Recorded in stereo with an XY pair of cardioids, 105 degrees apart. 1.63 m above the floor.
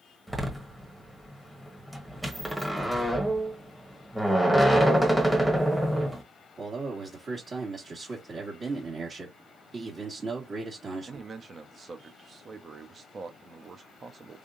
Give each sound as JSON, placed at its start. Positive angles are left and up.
{"t": 0.3, "sound": "a door slam", "azimuth_deg": 0, "distance_m": 1.4}
{"t": 6.6, "sound": "a man speaking", "azimuth_deg": -35, "distance_m": 1.9}
{"t": 11.1, "sound": "a man speaking", "azimuth_deg": -35, "distance_m": 1.0}